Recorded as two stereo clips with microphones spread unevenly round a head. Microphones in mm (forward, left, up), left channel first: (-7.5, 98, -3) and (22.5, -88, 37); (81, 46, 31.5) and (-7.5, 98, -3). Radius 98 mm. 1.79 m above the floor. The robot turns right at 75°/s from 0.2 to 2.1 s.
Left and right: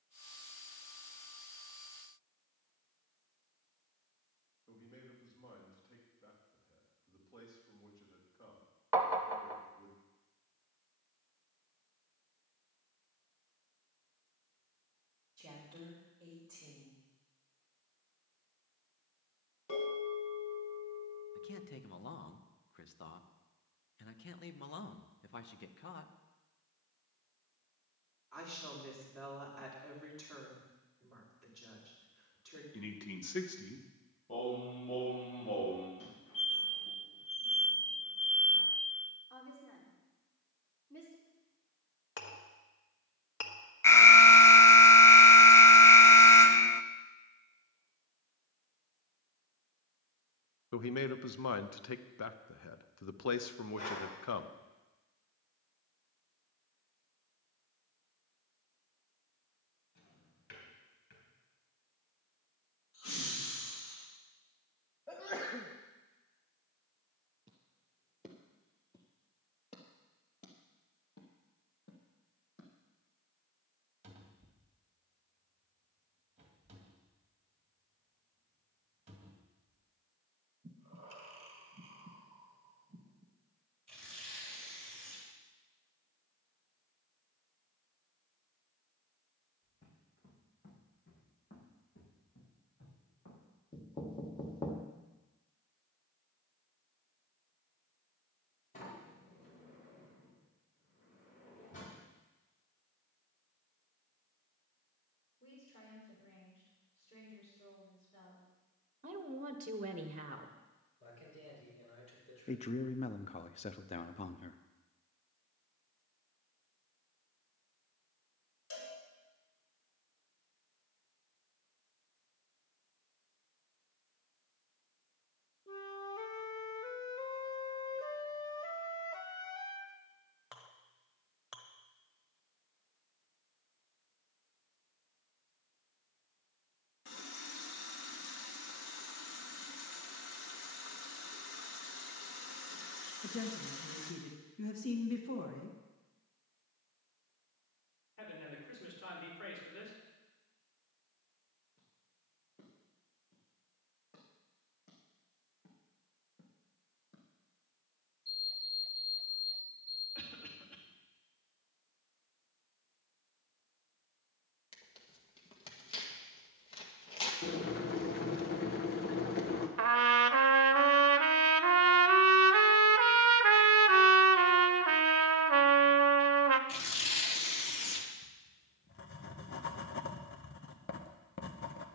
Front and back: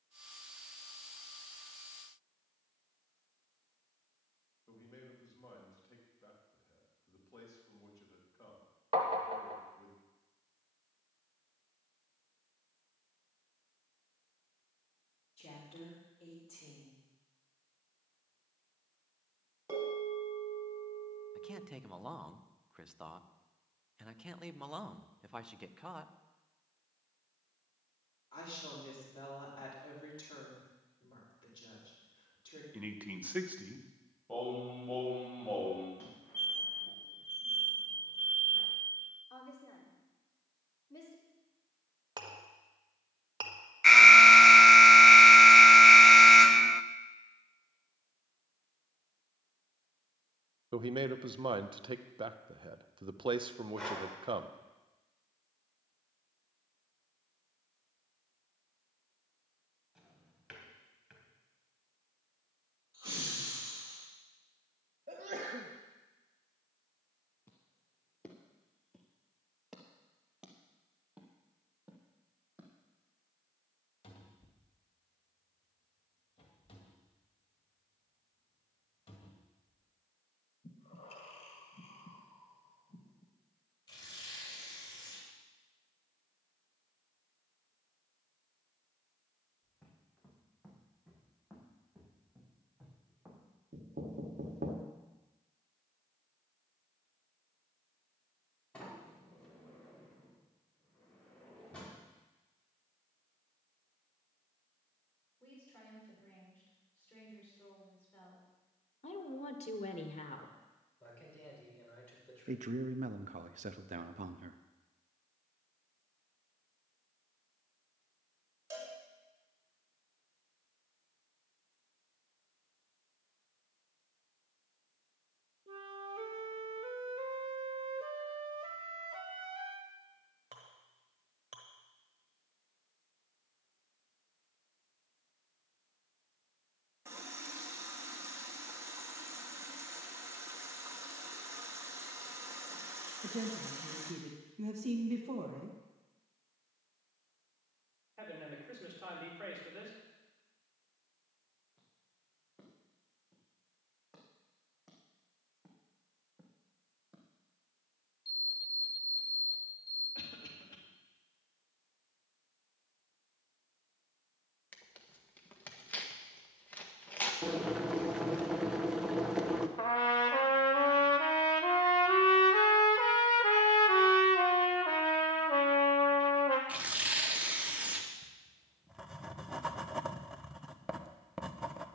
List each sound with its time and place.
4.7 s a man speaking: 25° left, 4 m
8.9 s tapping: 145° right, 1.0 m
15.4 s a woman speaking: 10° right, 4 m
19.7 s a bell: 80° left, 5 m
21.4 s a man speaking: 65° left, 0.9 m
28.3 s a woman speaking: 10° left, 5 m
32.7 s a man speaking: 65° left, 1.5 m
34.3 s singing: 40° left, 5.5 m
36.0 s a fire alarm: 40° left, 5 m
39.3 s a woman speaking: 20° left, 4.5 m
42.2 s a clink: 105° left, 1.3 m
43.8 s an alarm: 100° left, 0.5 m
50.7 s a man speaking: 100° left, 0.8 m
53.8 s breathing: 45° left, 3.5 m
60.0 s a drawer: 55° left, 4 m
62.9 s laughter: 80° left, 3.5 m
65.1 s a sneeze: 175° right, 1.4 m
67.5 s footsteps: 50° right, 2 m; by 72.7 s 65° left, 4 m
74.0 s a cupboard door: 35° right, 1.9 m
80.6 s breathing: 30° right, 2 m
83.9 s tearing paper: 10° left, 5.5 m
89.6 s footsteps: 40° left, 5.5 m; by 93.4 s 65° left, 8 m
93.7 s knocking: 170° left, 1.5 m
98.7 s a sliding door: 45° left, 5.5 m
105.4 s a woman speaking: 40° left, 6.5 m
109.0 s a woman speaking: 30° right, 1.5 m
111.0 s a man speaking: 40° left, 7 m
112.5 s a man speaking: 160° left, 0.6 m
118.7 s a cowbell: 80° left, 5 m
125.7 s a flute: 170° left, 0.7 m
130.5 s a clink: 160° right, 1.1 m
137.1 s a running tap: 75° left, 1.9 m
143.2 s a woman speaking: 130° left, 1.3 m
148.2 s a man speaking: 75° left, 6 m
151.8 s footsteps: 45° left, 6 m; by 157.3 s 65° left, 3.5 m
158.2 s an alarm clock: 65° left, 5.5 m
160.2 s a cough: 15° left, 3.5 m
164.7 s tearing paper: 30° left, 1.6 m
167.4 s boiling: 55° left, 1.3 m
169.8 s a trumpet: 95° right, 0.7 m
176.7 s tearing paper: 50° left, 1.4 m
178.2 s writing: 60° left, 1.1 m